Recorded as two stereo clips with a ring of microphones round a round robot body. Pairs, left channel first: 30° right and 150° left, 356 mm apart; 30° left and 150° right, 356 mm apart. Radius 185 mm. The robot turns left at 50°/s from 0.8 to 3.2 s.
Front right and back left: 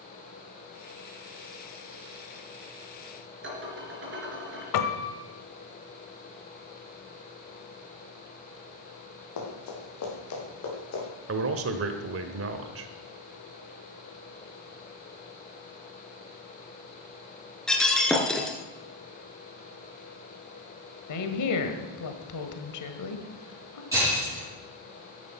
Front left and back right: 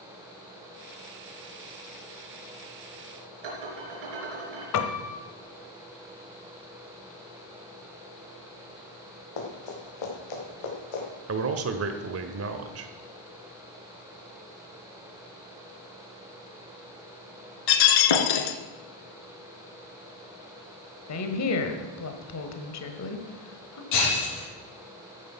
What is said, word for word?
I would also gratefully acknowledge Same here, Bluff told him cheerfully.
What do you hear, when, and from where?
3.4 s dishes clattering: 150° right, 3.5 m
4.7 s a piano: 5° right, 1.2 m
9.4 s running footsteps: 10° left, 4 m; by 11.0 s 30° left, 5 m
11.3 s a man speaking: straight behind, 1.1 m
17.7 s breaking glass: 60° left, 1.5 m
21.1 s a woman speaking: 5° right, 1.7 m
23.9 s breaking glass: 70° left, 8 m